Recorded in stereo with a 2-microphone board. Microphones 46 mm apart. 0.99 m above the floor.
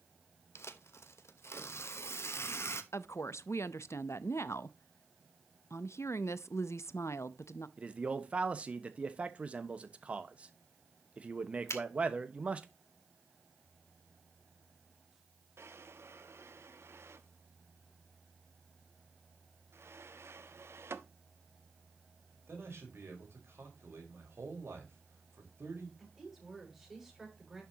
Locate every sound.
0.6 s tearing paper: 70° left (ahead or behind), 1.0 m
2.9 s a woman speaking: 80° left, 0.7 m
7.8 s a man speaking: 25° right (ahead or behind), 1.2 m
11.7 s a finger snap: 80° left, 2.0 m
15.6 s a drawer: 65° right (ahead or behind), 0.9 m
22.5 s a man speaking: 65° right (ahead or behind), 4.5 m
26.0 s a woman speaking: 10° right (ahead or behind), 6 m